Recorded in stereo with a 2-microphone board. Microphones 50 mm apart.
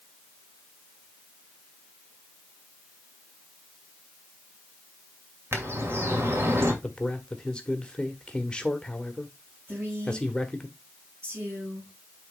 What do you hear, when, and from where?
5.5 s a bird: 60° right (ahead or behind), 2 m
6.8 s a man speaking: 20° left (ahead or behind), 1.1 m
9.7 s a woman speaking: 50° right (ahead or behind), 4.5 m